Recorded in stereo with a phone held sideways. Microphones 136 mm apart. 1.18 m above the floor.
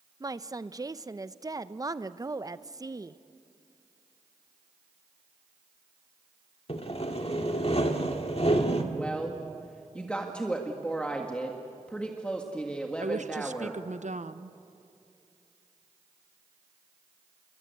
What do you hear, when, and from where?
0.2 s a woman speaking: 25° right (ahead or behind), 0.6 m
6.7 s sawing: 50° left (ahead or behind), 1.7 m
8.9 s a woman speaking: 10° left (ahead or behind), 1.6 m
13.0 s a woman speaking: 60° right (ahead or behind), 0.9 m